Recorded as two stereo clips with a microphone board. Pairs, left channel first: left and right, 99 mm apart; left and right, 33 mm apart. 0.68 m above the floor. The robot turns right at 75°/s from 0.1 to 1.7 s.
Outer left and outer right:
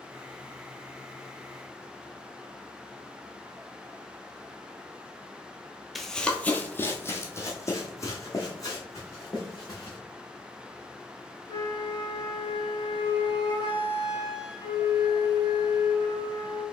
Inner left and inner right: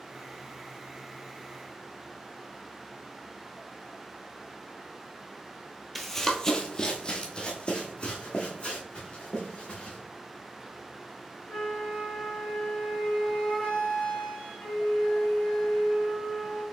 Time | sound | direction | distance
6.0 | running footsteps | centre (ahead or behind) | 0.7 m
11.5 | a flute | 45° left (ahead or behind) | 1.7 m